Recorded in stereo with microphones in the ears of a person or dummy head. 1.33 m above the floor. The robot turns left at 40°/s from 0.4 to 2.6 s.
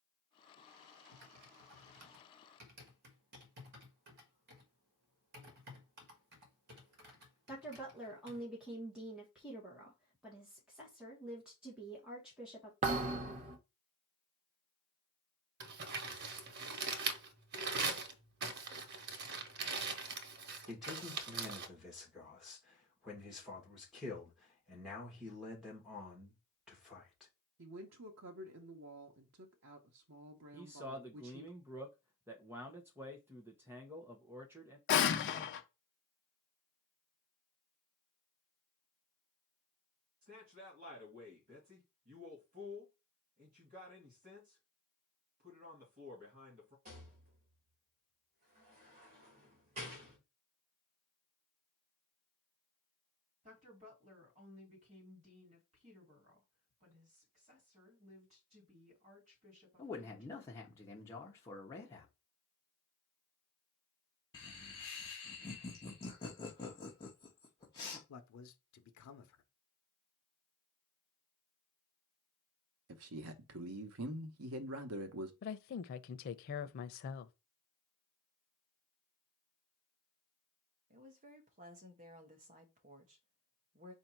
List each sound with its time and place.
1.1 s typing on a keyboard: 65° right (ahead or behind), 1.5 m; by 8.4 s 55° right (ahead or behind), 1.5 m
7.5 s a woman speaking: 5° right (ahead or behind), 1.8 m
12.8 s a thud: 35° right (ahead or behind), 0.8 m
15.6 s crumpling: 50° right (ahead or behind), 1.0 m
20.7 s a man speaking: centre (ahead or behind), 2 m
27.6 s a woman speaking: 65° right (ahead or behind), 0.8 m
30.5 s a man speaking: 10° right (ahead or behind), 1.1 m
34.9 s an explosion: 60° left (ahead or behind), 0.8 m
40.2 s a man speaking: 40° right (ahead or behind), 2.5 m
46.9 s a rattle: 35° right (ahead or behind), 2 m
53.4 s a woman speaking: 30° right (ahead or behind), 3.5 m
59.8 s a man speaking: 15° left (ahead or behind), 1.4 m
64.3 s laughter: 20° left (ahead or behind), 1.1 m
68.1 s a man speaking: 90° left, 0.8 m
72.9 s a man speaking: 80° right, 0.9 m
75.4 s a woman speaking: 50° left (ahead or behind), 0.6 m
80.9 s a woman speaking: 35° right (ahead or behind), 1.1 m